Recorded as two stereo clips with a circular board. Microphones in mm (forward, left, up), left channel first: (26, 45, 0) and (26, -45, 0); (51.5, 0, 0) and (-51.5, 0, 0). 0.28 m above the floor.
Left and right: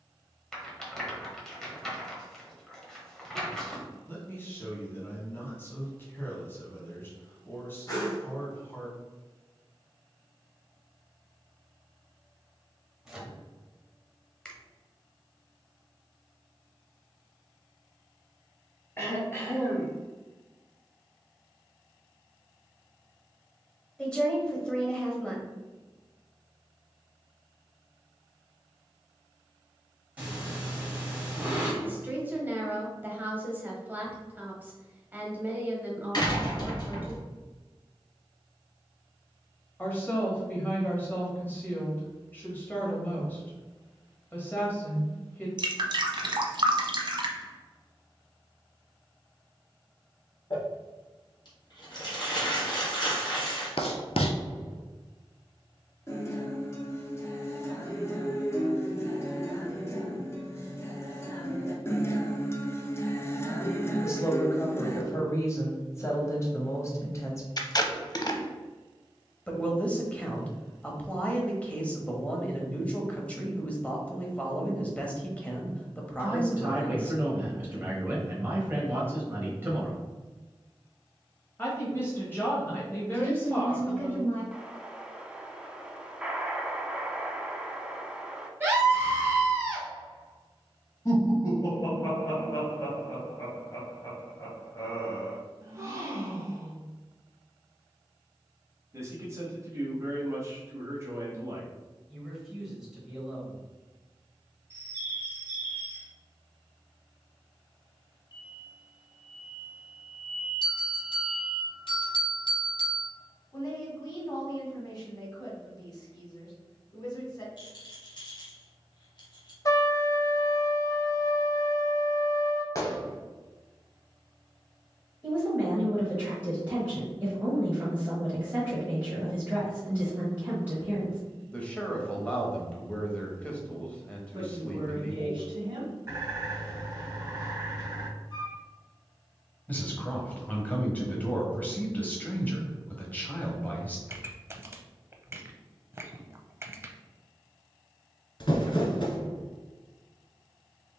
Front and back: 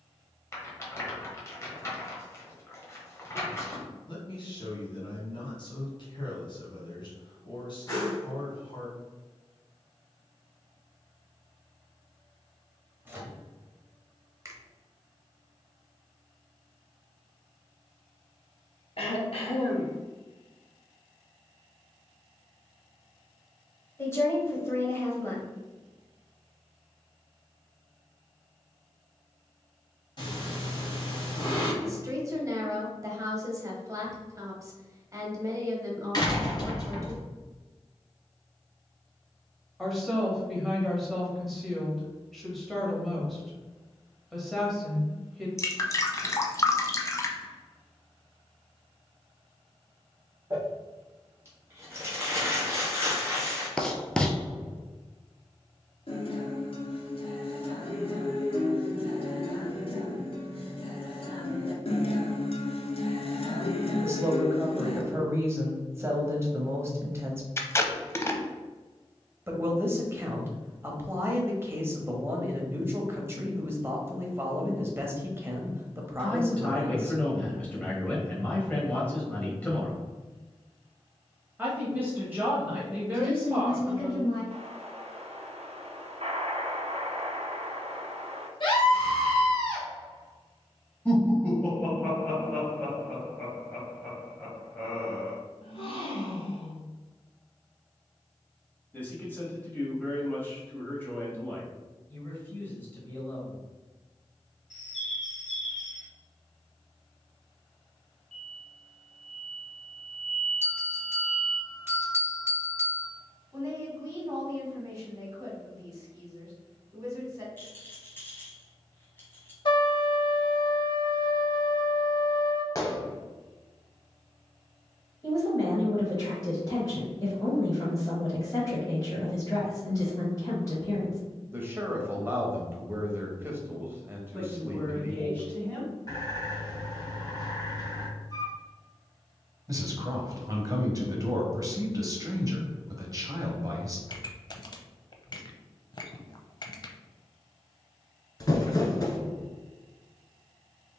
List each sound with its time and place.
0.5 s a rattle: 10° left, 1.1 m
4.1 s a man speaking: 25° left, 1.9 m
7.9 s a whoosh: 55° left, 1.5 m
13.1 s a microwave: 160° right, 1.0 m
14.4 s a finger snap: 160° left, 0.9 m
19.0 s throat clearing: 25° left, 1.5 m
24.0 s a woman speaking: 20° left, 1.2 m
30.2 s breathing: 20° right, 1.7 m
31.8 s a woman speaking: 145° right, 1.1 m
36.1 s a door slam: 50° left, 2.0 m
39.8 s a woman speaking: 85° left, 1.4 m
45.6 s dripping: 60° right, 0.7 m
50.5 s crumpling: 115° left, 1.9 m
53.8 s writing: 80° left, 0.8 m
56.1 s a guitar: 30° left, 1.4 m
61.9 s a guitar: 25° left, 0.7 m
64.0 s a woman speaking: 130° left, 1.2 m
67.6 s tape being pulled: 55° left, 0.6 m
69.5 s a man speaking: 150° left, 0.9 m
76.2 s a man speaking: 60° right, 1.2 m
81.6 s a woman speaking: 125° left, 1.0 m
83.1 s a woman speaking: 20° left, 1.6 m
84.5 s an explosion: 170° right, 0.7 m
88.6 s a scream: 30° right, 1.8 m
91.0 s laughter: 70° left, 1.2 m
95.6 s a gasp: 30° right, 1.0 m
98.9 s a man speaking: 60° right, 1.6 m
102.1 s a man speaking: 20° right, 1.4 m
104.7 s a bird: 95° right, 1.7 m
108.3 s an explosion: 80° left, 1.1 m
110.6 s a bell: 115° left, 2.0 m
113.5 s a woman speaking: 125° left, 2.0 m
117.6 s a rattle: 65° left, 1.2 m
119.7 s a trumpet: 35° left, 0.6 m
122.8 s a gunshot: 45° left, 1.1 m
125.2 s a woman speaking: 30° right, 1.5 m
131.5 s a man speaking: 145° left, 0.9 m
134.3 s a woman speaking: 75° right, 1.6 m
136.1 s a bird: 40° right, 1.8 m
138.3 s a flute: 55° left, 1.5 m
139.7 s a man speaking: 150° left, 1.1 m
144.1 s a pop: 35° right, 0.6 m
148.4 s crumpling: 55° left, 0.8 m